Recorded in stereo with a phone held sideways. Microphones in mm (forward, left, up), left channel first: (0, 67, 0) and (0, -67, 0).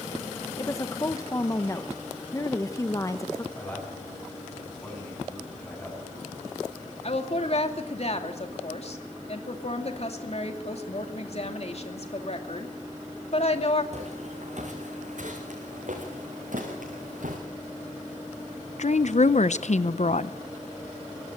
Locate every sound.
0.6 s a woman speaking: 25° left (ahead or behind), 0.8 m
3.5 s a man speaking: 10° left (ahead or behind), 6.5 m
7.0 s a woman speaking: 50° left (ahead or behind), 2.5 m
13.9 s footsteps: 55° right (ahead or behind), 4 m; by 17.4 s 80° right, 5.5 m
18.8 s a woman speaking: 60° left (ahead or behind), 0.7 m